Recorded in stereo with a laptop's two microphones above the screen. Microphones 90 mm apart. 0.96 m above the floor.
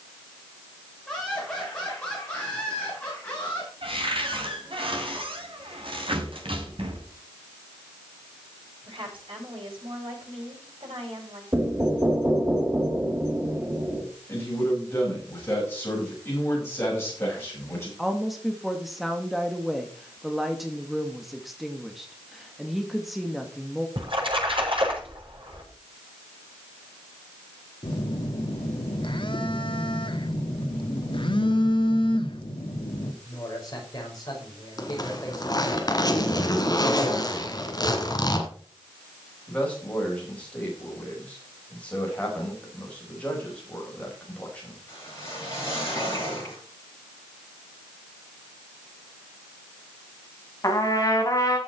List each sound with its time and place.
1.1 s laughter: 15° left (ahead or behind), 4.5 m; by 3.7 s 25° left (ahead or behind), 5.5 m
3.8 s a cupboard door: 80° right, 3 m
8.8 s a woman speaking: 75° right (ahead or behind), 6.5 m
11.5 s knocking: 30° right (ahead or behind), 3 m
14.3 s a man speaking: 25° left (ahead or behind), 6 m
18.0 s a woman speaking: centre (ahead or behind), 1.2 m
24.0 s a splash: 75° right (ahead or behind), 6.5 m
27.8 s a phone buzzing: 70° left (ahead or behind), 1.3 m
33.2 s a man speaking: 45° left (ahead or behind), 5 m
34.8 s a zipper: 45° left (ahead or behind), 2.0 m
39.5 s a man speaking: 15° left (ahead or behind), 5 m
44.9 s a whoosh: 35° left (ahead or behind), 8.5 m
50.6 s a trumpet: 40° left (ahead or behind), 2.5 m